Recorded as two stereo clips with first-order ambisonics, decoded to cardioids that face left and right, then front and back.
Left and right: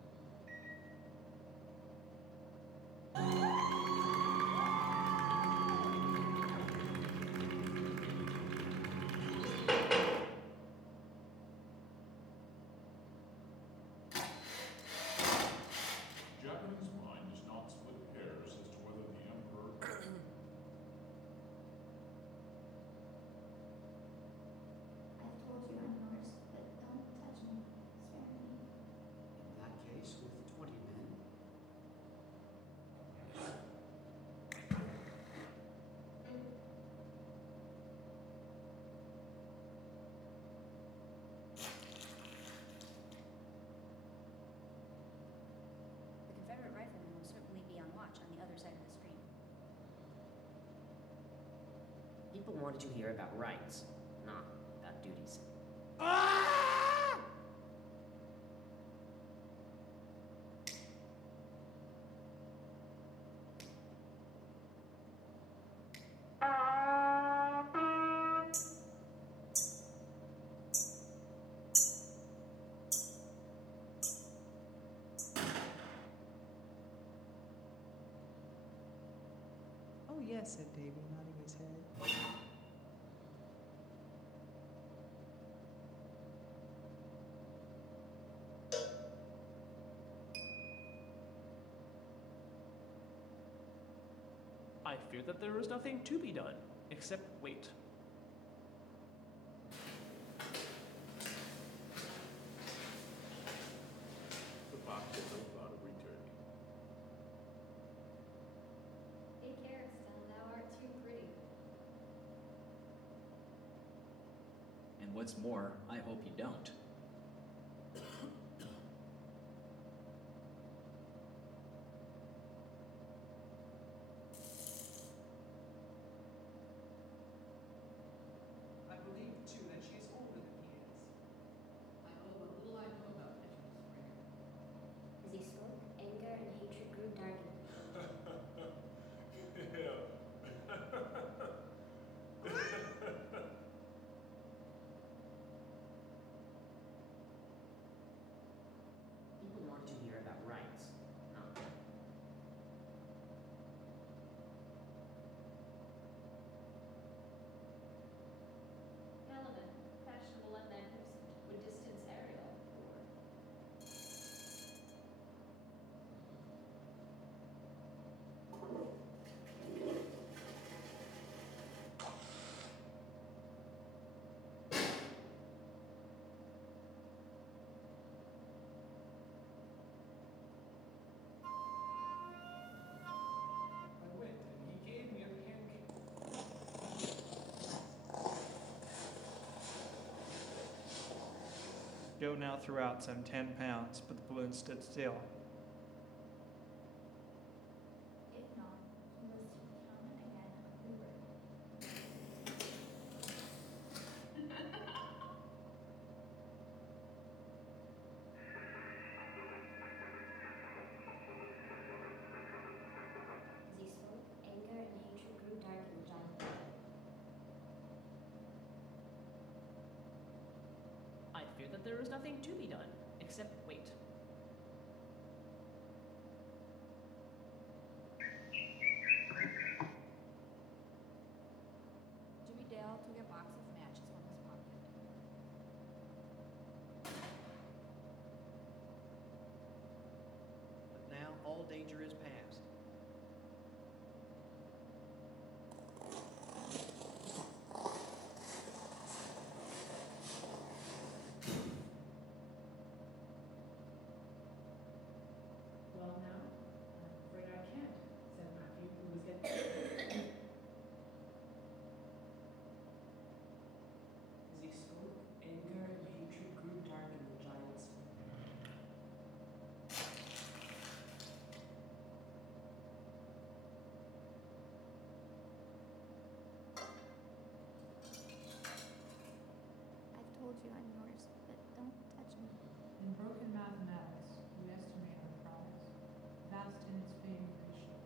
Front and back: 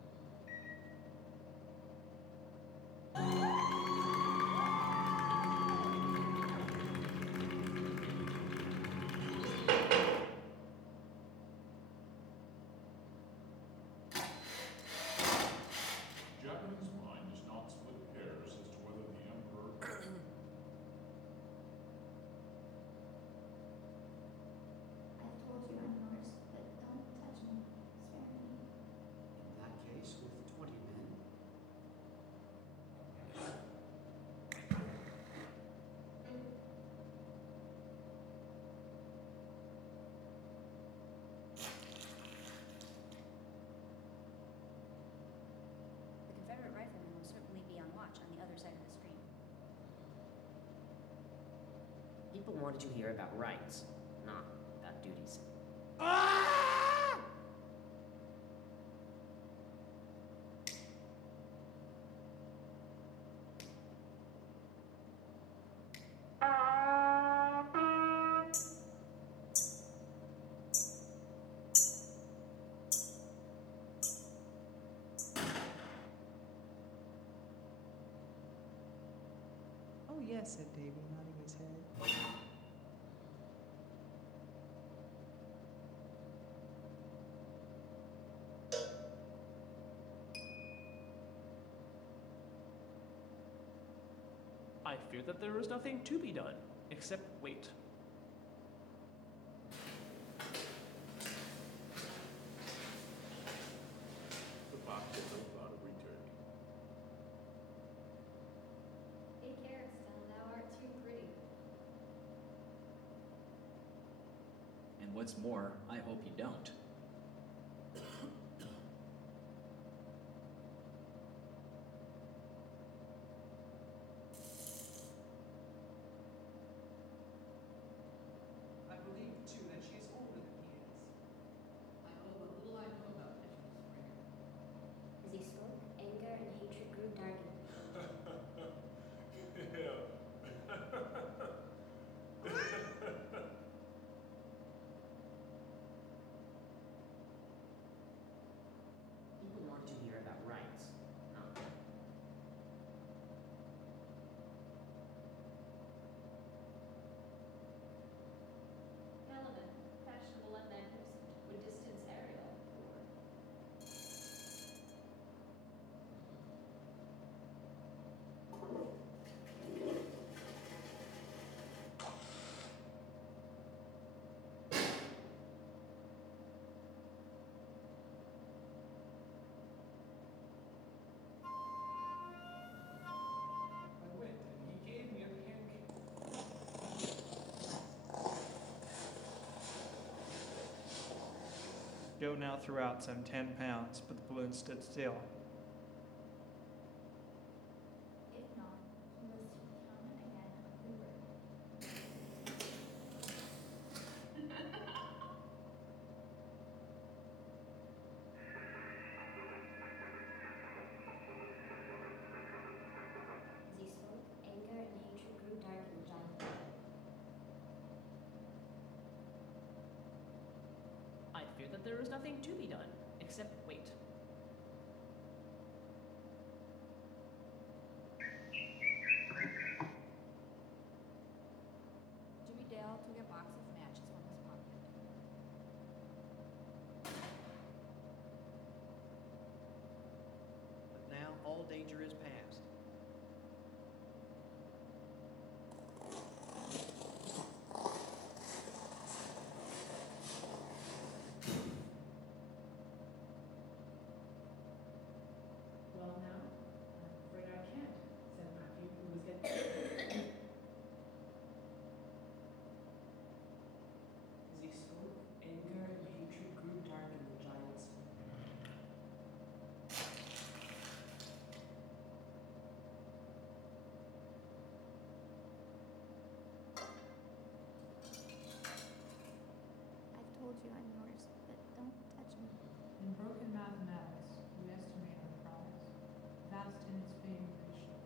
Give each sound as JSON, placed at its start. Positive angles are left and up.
{"t": 0.5, "sound": "a microwave", "azimuth_deg": -30, "distance_m": 3.0}
{"t": 3.1, "sound": "a clap", "azimuth_deg": -50, "distance_m": 1.8}
{"t": 9.2, "sound": "hammering", "azimuth_deg": 175, "distance_m": 1.0}
{"t": 14.1, "sound": "a drill", "azimuth_deg": 60, "distance_m": 4.5}
{"t": 16.3, "sound": "a man speaking", "azimuth_deg": 105, "distance_m": 4.0}
{"t": 19.8, "sound": "throat clearing", "azimuth_deg": -105, "distance_m": 0.5}
{"t": 25.2, "sound": "a woman speaking", "azimuth_deg": 20, "distance_m": 4.0}
{"t": 29.4, "sound": "a man speaking", "azimuth_deg": 155, "distance_m": 2.5}
{"t": 33.0, "sound": "a zipper", "azimuth_deg": -40, "distance_m": 2.5}
{"t": 34.5, "sound": "a splash", "azimuth_deg": 160, "distance_m": 2.0}
{"t": 36.2, "sound": "a violin", "azimuth_deg": 85, "distance_m": 3.5}
{"t": 41.6, "sound": "crumpling", "azimuth_deg": 145, "distance_m": 4.0}
{"t": 46.3, "sound": "a woman speaking", "azimuth_deg": 15, "distance_m": 1.1}
{"t": 52.3, "sound": "a man speaking", "azimuth_deg": 5, "distance_m": 1.0}
{"t": 56.0, "sound": "a scream", "azimuth_deg": 45, "distance_m": 0.7}
{"t": 60.7, "sound": "a finger snap", "azimuth_deg": 5, "distance_m": 1.8}
{"t": 66.4, "sound": "a trumpet", "azimuth_deg": 170, "distance_m": 0.9}
{"t": 68.5, "sound": "hammering", "azimuth_deg": 0, "distance_m": 1.8}
{"t": 75.3, "sound": "a gunshot", "azimuth_deg": -60, "distance_m": 1.1}
{"t": 80.1, "sound": "a woman speaking", "azimuth_deg": 145, "distance_m": 0.6}
{"t": 81.9, "sound": "a guitar", "azimuth_deg": 10, "distance_m": 2.5}
{"t": 88.7, "sound": "a cowbell", "azimuth_deg": 125, "distance_m": 1.0}
{"t": 90.3, "sound": "a clink", "azimuth_deg": -60, "distance_m": 1.4}
{"t": 94.8, "sound": "a woman speaking", "azimuth_deg": 50, "distance_m": 0.6}
{"t": 99.7, "sound": "footsteps", "azimuth_deg": 40, "distance_m": 3.0}
{"t": 104.6, "sound": "a man speaking", "azimuth_deg": 155, "distance_m": 1.4}
{"t": 109.4, "sound": "a woman speaking", "azimuth_deg": 55, "distance_m": 3.0}
{"t": 115.0, "sound": "a man speaking", "azimuth_deg": 165, "distance_m": 0.8}
{"t": 117.9, "sound": "a cough", "azimuth_deg": 125, "distance_m": 1.5}
{"t": 124.3, "sound": "a rattle", "azimuth_deg": 95, "distance_m": 1.5}
{"t": 128.9, "sound": "a woman speaking", "azimuth_deg": 120, "distance_m": 4.5}
{"t": 132.0, "sound": "a man speaking", "azimuth_deg": 25, "distance_m": 5.0}
{"t": 135.2, "sound": "a woman speaking", "azimuth_deg": 25, "distance_m": 1.4}
{"t": 137.6, "sound": "laughter", "azimuth_deg": 55, "distance_m": 2.0}
{"t": 142.4, "sound": "a cat meowing", "azimuth_deg": 40, "distance_m": 1.3}
{"t": 149.4, "sound": "a man speaking", "azimuth_deg": 175, "distance_m": 1.6}
{"t": 151.6, "sound": "a gunshot", "azimuth_deg": -40, "distance_m": 1.4}
{"t": 159.3, "sound": "a woman speaking", "azimuth_deg": 150, "distance_m": 2.0}
{"t": 163.8, "sound": "a bell", "azimuth_deg": 35, "distance_m": 0.7}
{"t": 168.5, "sound": "a toilet flushing", "azimuth_deg": -40, "distance_m": 1.7}
{"t": 172.0, "sound": "a crack", "azimuth_deg": -50, "distance_m": 4.0}
{"t": 174.7, "sound": "a snare drum", "azimuth_deg": 145, "distance_m": 2.0}
{"t": 181.4, "sound": "a flute", "azimuth_deg": -70, "distance_m": 0.7}
{"t": 184.0, "sound": "a man speaking", "azimuth_deg": 90, "distance_m": 3.5}
{"t": 185.9, "sound": "footsteps", "azimuth_deg": -130, "distance_m": 0.9}
{"t": 192.2, "sound": "a man speaking", "azimuth_deg": -110, "distance_m": 0.5}
{"t": 198.3, "sound": "a woman speaking", "azimuth_deg": -40, "distance_m": 3.5}
{"t": 201.8, "sound": "footsteps", "azimuth_deg": 85, "distance_m": 0.8}
{"t": 204.3, "sound": "laughter", "azimuth_deg": 130, "distance_m": 3.5}
{"t": 208.3, "sound": "singing", "azimuth_deg": 125, "distance_m": 4.0}
{"t": 213.7, "sound": "a woman speaking", "azimuth_deg": -50, "distance_m": 3.5}
{"t": 216.4, "sound": "a gunshot", "azimuth_deg": 105, "distance_m": 2.5}
{"t": 221.3, "sound": "a woman speaking", "azimuth_deg": 15, "distance_m": 0.8}
{"t": 228.2, "sound": "a bird", "azimuth_deg": 65, "distance_m": 0.5}
{"t": 232.5, "sound": "a woman speaking", "azimuth_deg": -25, "distance_m": 1.0}
{"t": 237.0, "sound": "a gunshot", "azimuth_deg": 25, "distance_m": 1.6}
{"t": 240.9, "sound": "a man speaking", "azimuth_deg": -10, "distance_m": 0.8}
{"t": 245.7, "sound": "footsteps", "azimuth_deg": -95, "distance_m": 1.2}
{"t": 251.4, "sound": "a camera shutter", "azimuth_deg": 25, "distance_m": 4.0}
{"t": 255.9, "sound": "a woman speaking", "azimuth_deg": 35, "distance_m": 2.5}
{"t": 259.4, "sound": "a cough", "azimuth_deg": -40, "distance_m": 0.9}
{"t": 264.5, "sound": "a woman speaking", "azimuth_deg": 10, "distance_m": 4.0}
{"t": 268.1, "sound": "a drawer", "azimuth_deg": -50, "distance_m": 3.0}
{"t": 269.9, "sound": "crumpling", "azimuth_deg": 135, "distance_m": 4.0}
{"t": 276.8, "sound": "dishes clattering", "azimuth_deg": 30, "distance_m": 4.5}
{"t": 278.6, "sound": "crushing", "azimuth_deg": 30, "distance_m": 2.5}
{"t": 280.1, "sound": "a woman speaking", "azimuth_deg": -115, "distance_m": 0.5}
{"t": 283.0, "sound": "a woman speaking", "azimuth_deg": -55, "distance_m": 3.5}